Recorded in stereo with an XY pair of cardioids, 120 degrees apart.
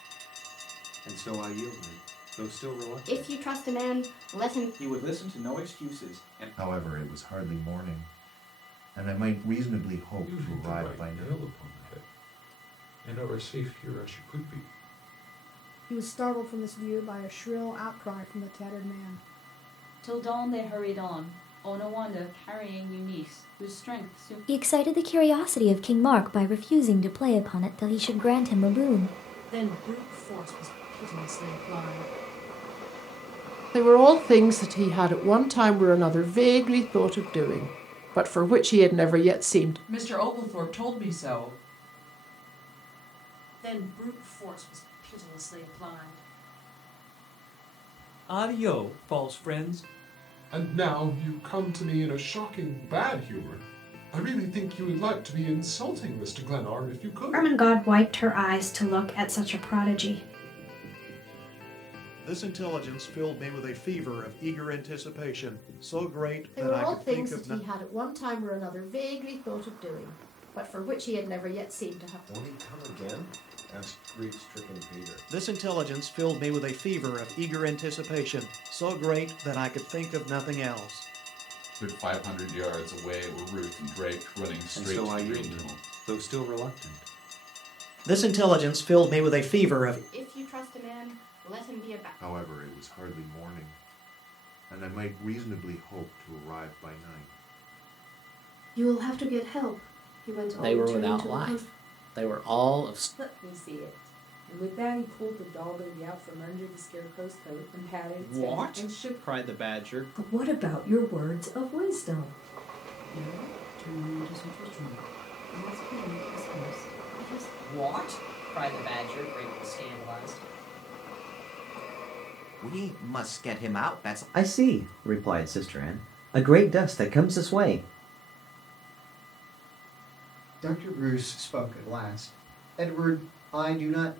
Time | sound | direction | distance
1.1 | a man speaking | 25° left | 1.5 m
3.1 | a woman speaking | 20° left | 1.9 m
4.8 | a man speaking | straight ahead | 2 m
6.6 | a man speaking | 70° right | 1.1 m
10.3 | a man speaking | 10° left | 3 m
15.9 | a man speaking | 30° left | 0.6 m
20.0 | a woman speaking | 35° left | 1.9 m
24.5 | a woman speaking | 40° left | 0.6 m
29.5 | a woman speaking | 60° right | 1.0 m
33.7 | a woman speaking | 15° right | 0.6 m
39.9 | a woman speaking | 20° left | 3 m
43.6 | a woman speaking | 15° right | 3 m
48.3 | a man speaking | 65° left | 0.8 m
50.5 | a man speaking | 45° right | 1.9 m
57.3 | a woman speaking | 30° left | 1.4 m
62.2 | a man speaking | 25° left | 0.9 m
66.6 | a woman speaking | 10° left | 2.5 m
72.3 | a man speaking | straight ahead | 3 m
75.3 | a man speaking | 60° right | 0.5 m
81.8 | a man speaking | 40° left | 2 m
84.8 | a man speaking | 60° right | 0.8 m
88.1 | a man speaking | straight ahead | 1.0 m
90.1 | a woman speaking | 20° right | 2.5 m
92.2 | a man speaking | 15° left | 1.4 m
98.8 | a woman speaking | straight ahead | 2.5 m
100.6 | a man speaking | 35° right | 0.7 m
103.2 | a woman speaking | 20° right | 2 m
108.2 | a man speaking | 45° right | 0.6 m
110.2 | a woman speaking | 20° left | 1.4 m
113.1 | a woman speaking | 5° left | 3 m
117.6 | a man speaking | 5° left | 3 m
122.6 | a man speaking | 25° left | 0.9 m
124.3 | a man speaking | 50° right | 0.6 m
130.6 | a man speaking | 5° right | 2.5 m